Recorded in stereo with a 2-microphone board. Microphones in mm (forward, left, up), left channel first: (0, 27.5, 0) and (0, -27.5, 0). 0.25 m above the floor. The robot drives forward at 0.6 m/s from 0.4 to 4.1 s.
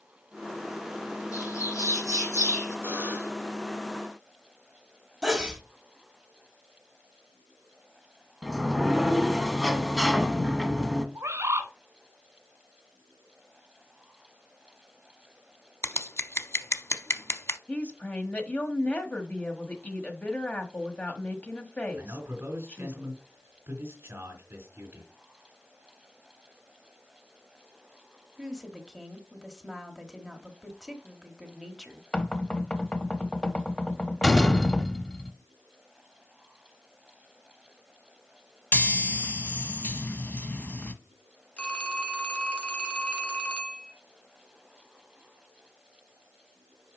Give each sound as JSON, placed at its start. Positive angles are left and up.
{"t": 1.3, "sound": "a bird", "side_deg": 70, "distance_m": 4.0}
{"t": 2.8, "sound": "a buzzer", "side_deg": -30, "distance_m": 2.5}
{"t": 5.2, "sound": "a sneeze", "side_deg": -10, "distance_m": 1.6}
{"t": 8.4, "sound": "a sliding door", "side_deg": -5, "distance_m": 0.8}
{"t": 11.2, "sound": "a bird", "side_deg": -65, "distance_m": 1.2}
{"t": 15.8, "sound": "scissors", "side_deg": 55, "distance_m": 0.7}
{"t": 17.7, "sound": "a woman speaking", "side_deg": 30, "distance_m": 1.1}
{"t": 21.9, "sound": "a man speaking", "side_deg": -40, "distance_m": 3.0}
{"t": 28.4, "sound": "a woman speaking", "side_deg": 0, "distance_m": 1.3}
{"t": 32.1, "sound": "knocking", "side_deg": 15, "distance_m": 0.7}
{"t": 34.2, "sound": "a door slam", "side_deg": 15, "distance_m": 0.7}
{"t": 38.7, "sound": "a chime", "side_deg": 35, "distance_m": 0.8}
{"t": 41.6, "sound": "a phone ringing", "side_deg": 20, "distance_m": 1.7}